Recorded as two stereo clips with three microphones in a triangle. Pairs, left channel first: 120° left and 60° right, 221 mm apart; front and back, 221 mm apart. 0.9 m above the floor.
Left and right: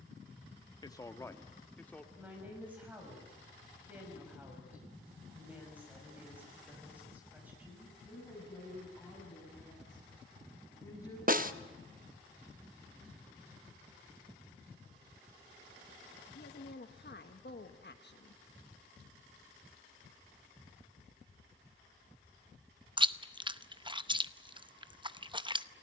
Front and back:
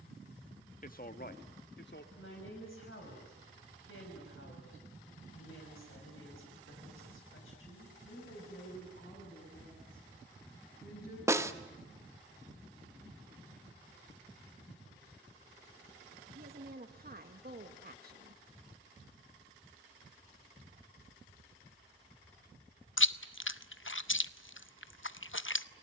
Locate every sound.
0.8 s a man speaking: 50° left, 1.3 m; by 2.0 s 35° left, 2.5 m
2.1 s a woman speaking: 25° left, 6 m
8.1 s a woman speaking: 45° left, 8.5 m
11.3 s a snare drum: 105° right, 1.1 m
16.4 s a woman speaking: 145° left, 1.5 m
23.0 s chewing: 5° left, 0.7 m